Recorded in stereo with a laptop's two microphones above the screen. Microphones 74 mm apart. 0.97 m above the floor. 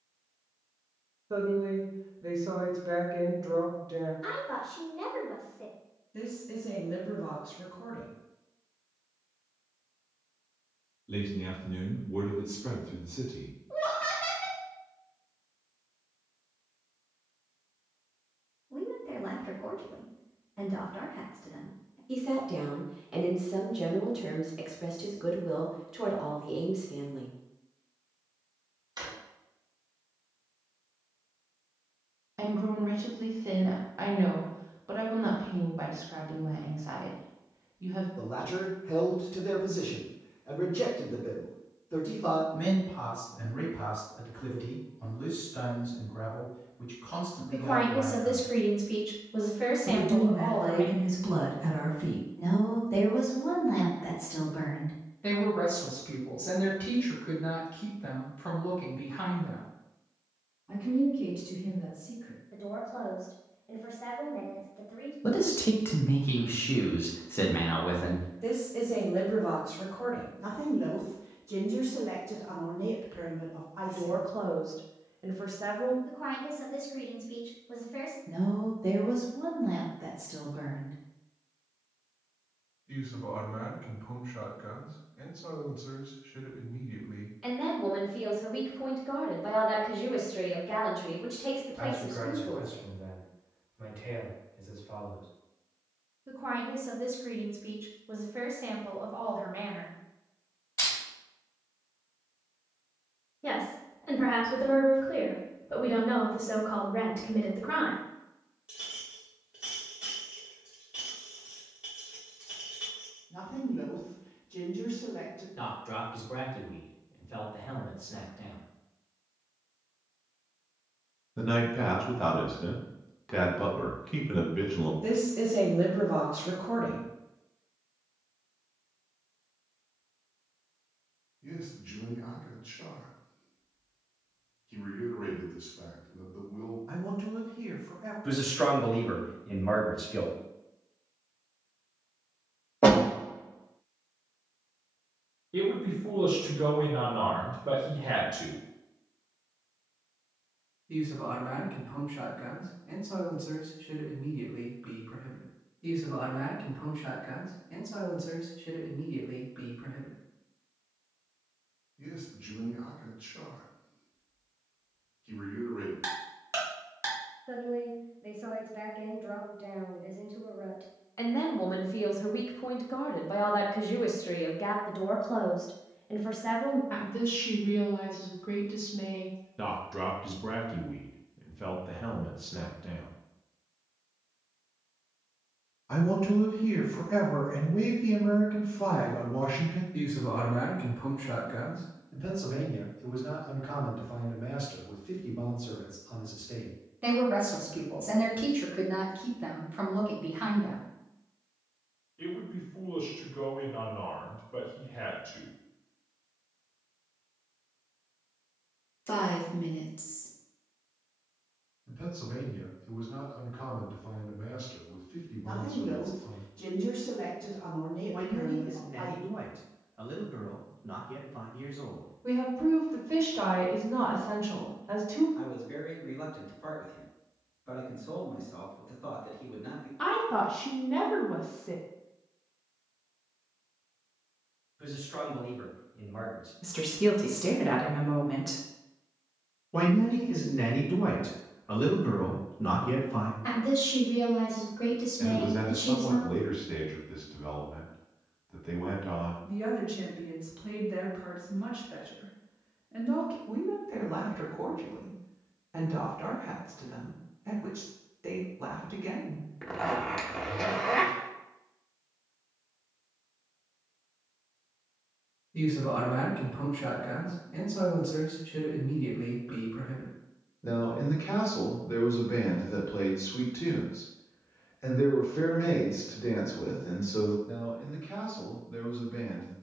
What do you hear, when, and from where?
1.3 s a woman speaking: 60° right (ahead or behind), 0.7 m
4.2 s a woman speaking: 5° left (ahead or behind), 0.7 m
6.1 s a woman speaking: 15° left (ahead or behind), 1.2 m
11.1 s a man speaking: 30° left (ahead or behind), 1.9 m
13.7 s laughter: 20° left (ahead or behind), 0.6 m
18.7 s a woman speaking: centre (ahead or behind), 1.6 m
22.1 s a woman speaking: 5° right (ahead or behind), 0.9 m
29.0 s a drawer: 65° right (ahead or behind), 0.7 m
32.4 s a woman speaking: 40° right (ahead or behind), 0.7 m
38.2 s a man speaking: 30° left (ahead or behind), 1.7 m
42.5 s a man speaking: 30° left (ahead or behind), 1.9 m
47.5 s a woman speaking: 5° right (ahead or behind), 0.9 m
49.9 s a woman speaking: 45° right (ahead or behind), 1.1 m
52.4 s a woman speaking: 40° left (ahead or behind), 0.8 m
55.2 s a woman speaking: 25° left (ahead or behind), 1.2 m
60.7 s a woman speaking: 20° right (ahead or behind), 2.0 m
62.5 s a woman speaking: 40° left (ahead or behind), 0.9 m
65.2 s a man speaking: 30° left (ahead or behind), 0.6 m
68.4 s a woman speaking: 10° right (ahead or behind), 1.6 m
70.4 s a woman speaking: 40° right (ahead or behind), 0.9 m
73.9 s a woman speaking: 55° right (ahead or behind), 0.6 m
76.0 s a woman speaking: 35° left (ahead or behind), 1.4 m
78.3 s a woman speaking: 45° right (ahead or behind), 0.9 m
82.9 s a man speaking: 15° right (ahead or behind), 1.7 m
87.4 s a woman speaking: centre (ahead or behind), 1.3 m
91.8 s a man speaking: 20° right (ahead or behind), 1.6 m
96.3 s a woman speaking: 35° right (ahead or behind), 0.5 m
100.8 s crushing: 40° left (ahead or behind), 1.2 m
103.4 s a woman speaking: 35° left (ahead or behind), 1.4 m
108.7 s a clink: 15° right (ahead or behind), 1.1 m
113.3 s a woman speaking: 25° left (ahead or behind), 1.3 m
115.6 s a man speaking: 35° left (ahead or behind), 1.1 m
121.4 s a man speaking: 5° left (ahead or behind), 0.6 m
125.0 s a woman speaking: 30° right (ahead or behind), 0.6 m
131.4 s a man speaking: 20° right (ahead or behind), 1.2 m
136.9 s a man speaking: 50° right (ahead or behind), 0.6 m
138.2 s a man speaking: 5° left (ahead or behind), 1.6 m
142.8 s a door slam: 25° left (ahead or behind), 1.1 m
145.5 s a man speaking: 70° right (ahead or behind), 0.6 m
150.9 s a man speaking: 20° right (ahead or behind), 1.0 m
155.8 s a man speaking: 5° right (ahead or behind), 1.3 m
162.0 s a man speaking: 20° right (ahead or behind), 1.2 m
166.0 s ticking: 40° right (ahead or behind), 0.8 m
167.5 s a woman speaking: 25° right (ahead or behind), 0.6 m
171.2 s a woman speaking: 45° left (ahead or behind), 0.6 m
174.9 s a woman speaking: 5° left (ahead or behind), 0.6 m
176.9 s a woman speaking: 30° left (ahead or behind), 0.6 m
179.6 s a man speaking: centre (ahead or behind), 0.5 m
185.9 s a man speaking: 45° left (ahead or behind), 1.3 m
189.9 s a man speaking: 25° left (ahead or behind), 1.9 m
192.1 s a man speaking: 10° left (ahead or behind), 1.3 m
197.0 s a woman speaking: 25° right (ahead or behind), 0.7 m
202.2 s a man speaking: 25° left (ahead or behind), 1.8 m
209.1 s a woman speaking: 30° left (ahead or behind), 0.6 m
211.9 s a man speaking: 15° right (ahead or behind), 1.7 m
215.4 s a woman speaking: 20° left (ahead or behind), 1.3 m
218.1 s a man speaking: 25° right (ahead or behind), 1.2 m
222.2 s a woman speaking: 40° right (ahead or behind), 1.0 m
225.3 s a man speaking: 30° left (ahead or behind), 2.0 m
230.0 s a woman speaking: 10° left (ahead or behind), 0.6 m
234.8 s a man speaking: 15° right (ahead or behind), 1.8 m
236.6 s a woman speaking: centre (ahead or behind), 0.5 m
239.7 s a man speaking: 30° left (ahead or behind), 1.3 m
243.4 s a woman speaking: 50° left (ahead or behind), 1.0 m
245.2 s a man speaking: 10° right (ahead or behind), 1.1 m
249.4 s a woman speaking: 15° right (ahead or behind), 0.8 m
253.5 s a woman speaking: 35° right (ahead or behind), 0.8 m
259.6 s a zipper: 10° left (ahead or behind), 0.7 m
265.5 s a man speaking: 30° left (ahead or behind), 1.4 m
270.6 s a man speaking: 35° left (ahead or behind), 0.9 m
277.4 s a man speaking: 25° left (ahead or behind), 1.9 m